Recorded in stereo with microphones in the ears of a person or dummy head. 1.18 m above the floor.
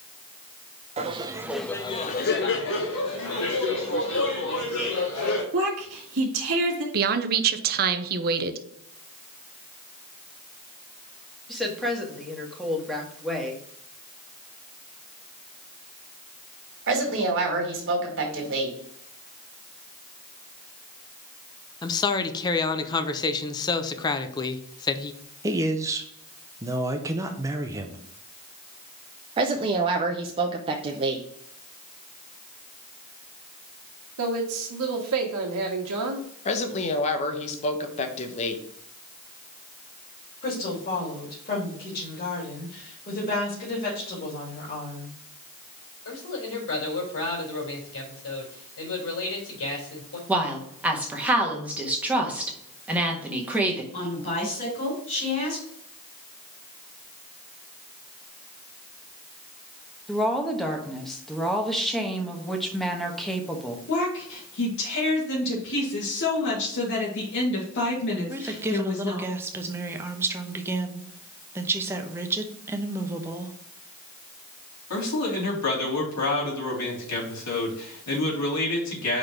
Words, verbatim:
Whack! He tears the... Beyond reach of time, he waited. She said presently in her cold, rapid way. Presently, however, he spoke effectively. I'm sorry to carry on a conversation so Socratically, said he. He is. No, I cannot marry him. Presently, however, he spoke effectively. So it's little faith I'm having, John. Presently, however, he spoke effectively. Crystal followed from the kitchen garden with a basket of vegetables on her arm. Ursula and her brother were proud of the romantic episode and would relate it to guests and point. While, as for Hallin's distrust, and Anthony Craven. On a bicycle, she asked? Through all the darkness, through all the shame of which men are capable. Whack! He tears them to pieces so much so that at the end of five minutes... Bertha gave a little gasp as Mary Armstrong began. Then she sat rigid and immovable. Ursula and her brother were proud of the romantic episode and would relate it to guests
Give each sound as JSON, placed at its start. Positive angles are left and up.
{"t": 1.0, "sound": "laughter", "side_deg": -35, "distance_m": 0.9}
{"t": 5.5, "sound": "a woman speaking", "side_deg": -50, "distance_m": 1.9}
{"t": 6.9, "sound": "a woman speaking", "side_deg": -50, "distance_m": 0.7}
{"t": 11.5, "sound": "a woman speaking", "side_deg": 0, "distance_m": 1.5}
{"t": 16.9, "sound": "a woman speaking", "side_deg": -65, "distance_m": 2.0}
{"t": 21.8, "sound": "a man speaking", "side_deg": 15, "distance_m": 0.6}
{"t": 25.4, "sound": "a man speaking", "side_deg": -20, "distance_m": 0.6}
{"t": 29.4, "sound": "a woman speaking", "side_deg": -30, "distance_m": 0.6}
{"t": 34.2, "sound": "a woman speaking", "side_deg": -80, "distance_m": 1.4}
{"t": 36.5, "sound": "a woman speaking", "side_deg": 35, "distance_m": 1.0}
{"t": 40.4, "sound": "a woman speaking", "side_deg": 40, "distance_m": 2.5}
{"t": 46.0, "sound": "a man speaking", "side_deg": 75, "distance_m": 3.5}
{"t": 50.3, "sound": "a woman speaking", "side_deg": -10, "distance_m": 1.4}
{"t": 53.9, "sound": "a woman speaking", "side_deg": 45, "distance_m": 3.5}
{"t": 60.1, "sound": "a woman speaking", "side_deg": 0, "distance_m": 1.1}
{"t": 63.9, "sound": "a woman speaking", "side_deg": 65, "distance_m": 1.9}
{"t": 68.3, "sound": "a woman speaking", "side_deg": -15, "distance_m": 1.0}
{"t": 74.9, "sound": "a man speaking", "side_deg": 80, "distance_m": 3.5}